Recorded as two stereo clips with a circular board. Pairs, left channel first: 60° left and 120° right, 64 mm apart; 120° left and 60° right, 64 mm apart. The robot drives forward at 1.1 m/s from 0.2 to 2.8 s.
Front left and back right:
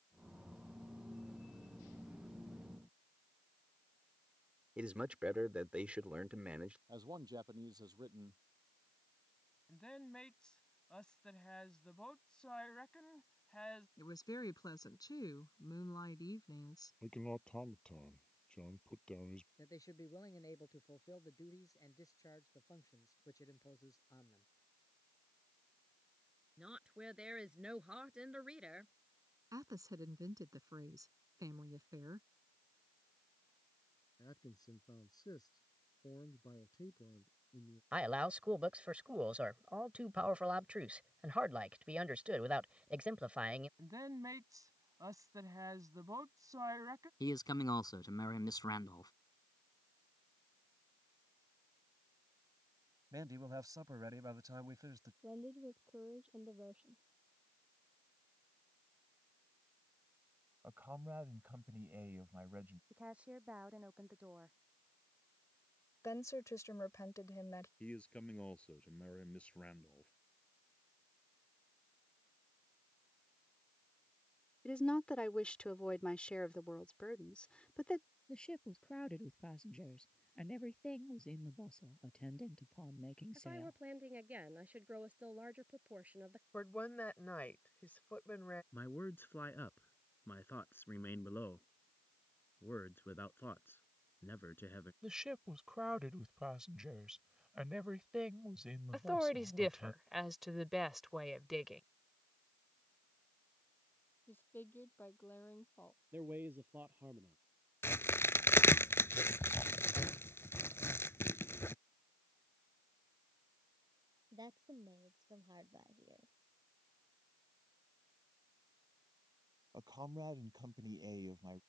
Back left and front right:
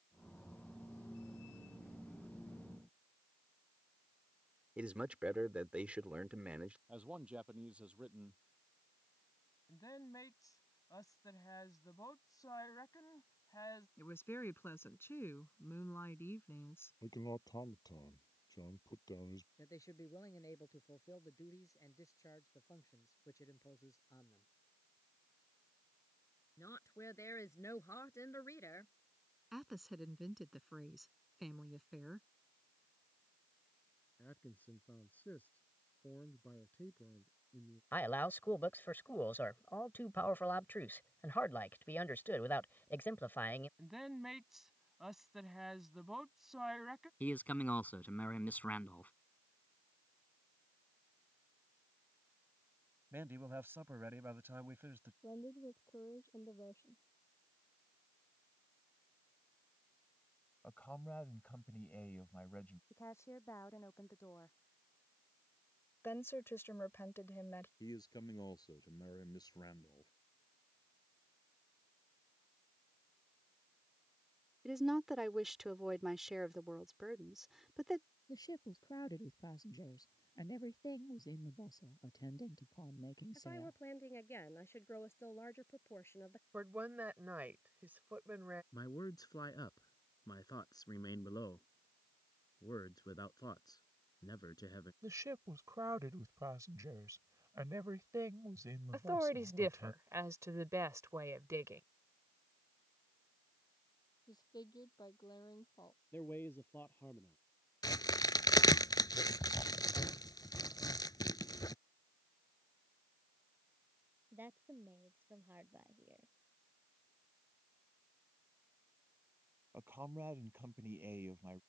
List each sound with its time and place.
4.8 s a man speaking: 90° right
6.9 s a man speaking: 130° right
9.7 s a woman speaking: 135° left
14.0 s a woman speaking: 70° left
17.0 s a man speaking: 135° left
19.6 s a man speaking: 90° left
26.6 s a woman speaking: 165° left
29.5 s a woman speaking: 150° right
34.2 s a man speaking: 55° left
37.9 s a man speaking: 175° left
43.8 s a woman speaking: 145° right
47.2 s a man speaking: 55° left
53.1 s a man speaking: 110° right
55.2 s a woman speaking: 165° left
60.6 s a man speaking: 175° right
62.9 s a woman speaking: 170° left
66.0 s a woman speaking: 80° left
67.8 s a man speaking: 130° left
74.7 s a woman speaking: 20° left
78.3 s a woman speaking: 135° left
83.3 s a woman speaking: 170° left
86.5 s a woman speaking: straight ahead
88.7 s a man speaking: 115° left
95.0 s a woman speaking: 40° right
98.9 s a woman speaking: 35° right
104.3 s a woman speaking: 120° left
106.1 s a man speaking: straight behind
107.8 s a crack: 110° left
114.3 s a woman speaking: 120° right
119.7 s a man speaking: 115° right